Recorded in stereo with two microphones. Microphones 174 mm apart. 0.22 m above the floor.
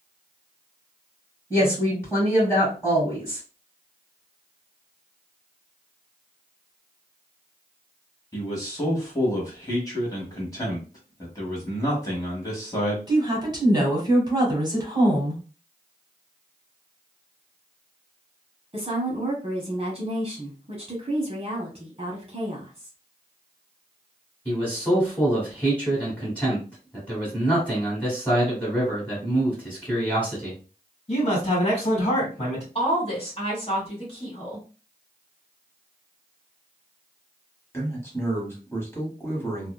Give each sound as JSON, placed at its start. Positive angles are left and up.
{"t": 1.5, "sound": "a woman speaking", "side_deg": 15, "distance_m": 1.8}
{"t": 8.3, "sound": "a man speaking", "side_deg": 20, "distance_m": 1.1}
{"t": 13.1, "sound": "a woman speaking", "side_deg": -25, "distance_m": 1.2}
{"t": 18.7, "sound": "a woman speaking", "side_deg": -35, "distance_m": 1.1}
{"t": 24.4, "sound": "a man speaking", "side_deg": 10, "distance_m": 1.3}
{"t": 31.1, "sound": "a man speaking", "side_deg": 40, "distance_m": 1.9}
{"t": 32.8, "sound": "a woman speaking", "side_deg": 35, "distance_m": 1.6}
{"t": 37.7, "sound": "a man speaking", "side_deg": 15, "distance_m": 1.1}